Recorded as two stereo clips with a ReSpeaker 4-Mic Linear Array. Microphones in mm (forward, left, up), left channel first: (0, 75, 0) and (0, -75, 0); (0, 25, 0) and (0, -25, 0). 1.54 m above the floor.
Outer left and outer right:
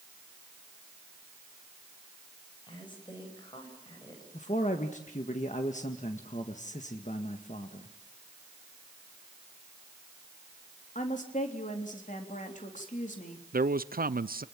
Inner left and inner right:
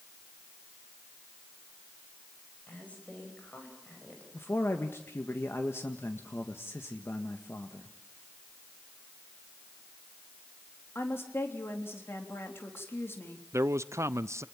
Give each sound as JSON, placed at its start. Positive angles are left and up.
{"t": 2.7, "sound": "a woman speaking", "side_deg": 30, "distance_m": 10.0}
{"t": 4.3, "sound": "a man speaking", "side_deg": 55, "distance_m": 1.7}
{"t": 10.9, "sound": "a woman speaking", "side_deg": 55, "distance_m": 3.5}
{"t": 13.5, "sound": "a man speaking", "side_deg": -75, "distance_m": 0.7}